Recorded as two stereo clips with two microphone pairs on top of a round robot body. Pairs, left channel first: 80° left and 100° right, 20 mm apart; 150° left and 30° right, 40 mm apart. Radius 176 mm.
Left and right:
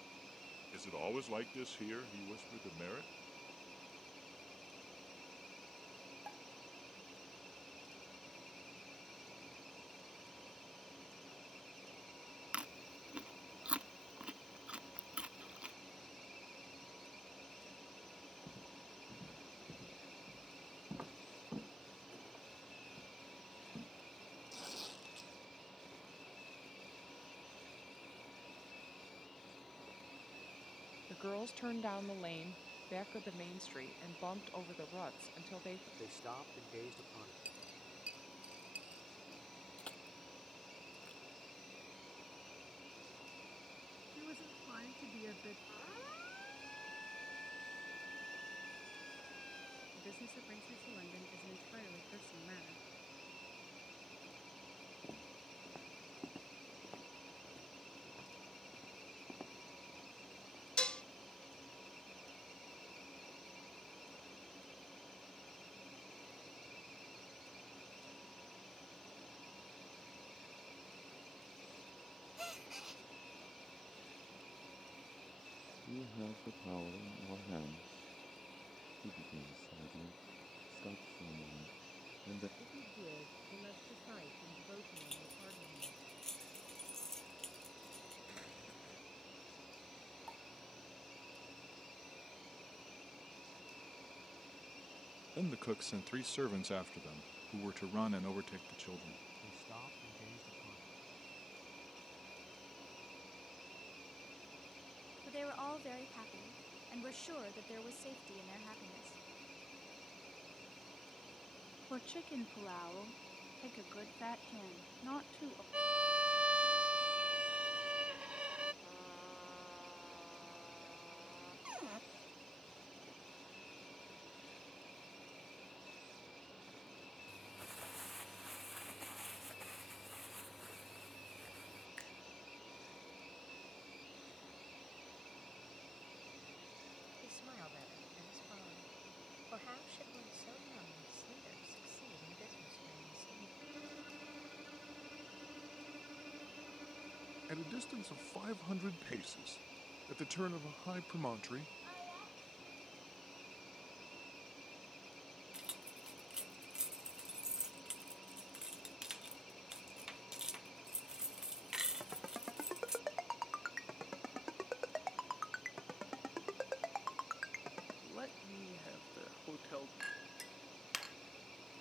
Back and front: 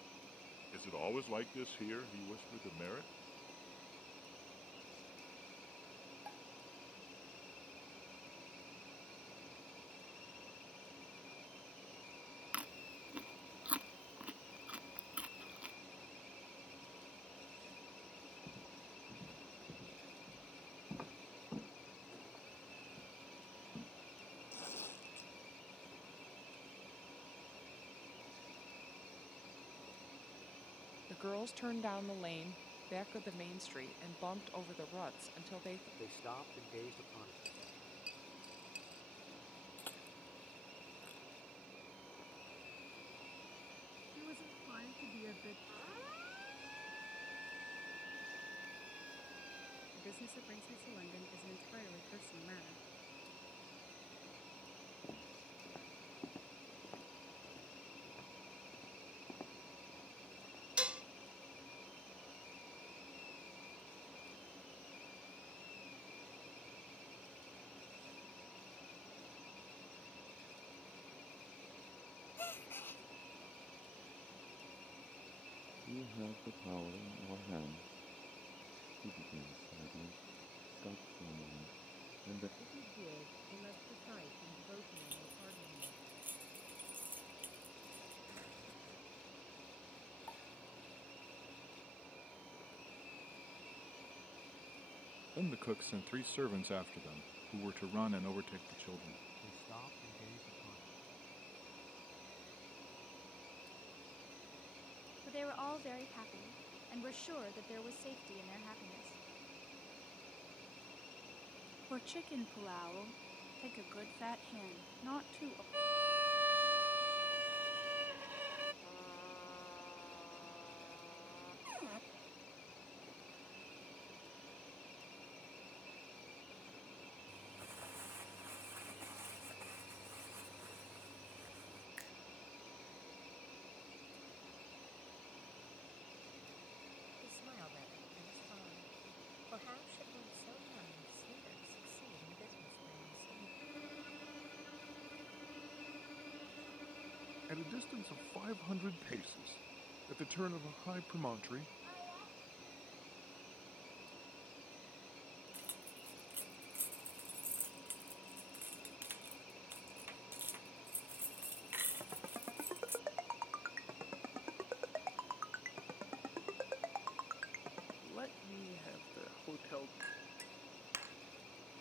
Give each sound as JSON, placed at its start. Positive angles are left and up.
{"t": 0.7, "sound": "a man speaking", "azimuth_deg": -170}
{"t": 6.2, "sound": "a pop", "azimuth_deg": -80}
{"t": 12.5, "sound": "chewing", "azimuth_deg": -85}
{"t": 18.5, "sound": "footsteps", "azimuth_deg": 70}
{"t": 24.5, "sound": "tearing paper", "azimuth_deg": 175}
{"t": 31.1, "sound": "a woman speaking", "azimuth_deg": 70}
{"t": 36.0, "sound": "a man speaking", "azimuth_deg": -155}
{"t": 37.5, "sound": "a dropped coin", "azimuth_deg": -90}
{"t": 39.8, "sound": "crushing", "azimuth_deg": 110}
{"t": 44.1, "sound": "a woman speaking", "azimuth_deg": -65}
{"t": 45.7, "sound": "a siren", "azimuth_deg": 45}
{"t": 50.0, "sound": "a woman speaking", "azimuth_deg": 120}
{"t": 55.0, "sound": "footsteps", "azimuth_deg": -150}
{"t": 60.8, "sound": "dishes clattering", "azimuth_deg": 35}
{"t": 72.4, "sound": "a gasp", "azimuth_deg": -175}
{"t": 75.8, "sound": "a man speaking", "azimuth_deg": 30}
{"t": 82.6, "sound": "a woman speaking", "azimuth_deg": -85}
{"t": 85.0, "sound": "keys jangling", "azimuth_deg": 15}
{"t": 88.3, "sound": "an explosion", "azimuth_deg": -45}
{"t": 90.3, "sound": "a pop", "azimuth_deg": -165}
{"t": 95.4, "sound": "a man speaking", "azimuth_deg": -30}
{"t": 99.4, "sound": "a man speaking", "azimuth_deg": -155}
{"t": 105.3, "sound": "a woman speaking", "azimuth_deg": 130}
{"t": 111.9, "sound": "a woman speaking", "azimuth_deg": 60}
{"t": 115.7, "sound": "a violin", "azimuth_deg": -70}
{"t": 118.8, "sound": "a trumpet", "azimuth_deg": 160}
{"t": 121.7, "sound": "a cupboard door", "azimuth_deg": -75}
{"t": 127.3, "sound": "crumpling", "azimuth_deg": -10}
{"t": 132.0, "sound": "a finger snap", "azimuth_deg": 65}
{"t": 137.2, "sound": "a woman speaking", "azimuth_deg": -65}
{"t": 143.6, "sound": "a violin", "azimuth_deg": -150}
{"t": 147.5, "sound": "a man speaking", "azimuth_deg": -25}
{"t": 151.8, "sound": "a child speaking", "azimuth_deg": -75}
{"t": 155.5, "sound": "keys jangling", "azimuth_deg": -40}
{"t": 162.0, "sound": "a ringtone", "azimuth_deg": -20}
{"t": 168.0, "sound": "a man speaking", "azimuth_deg": 160}
{"t": 170.0, "sound": "a clink", "azimuth_deg": -15}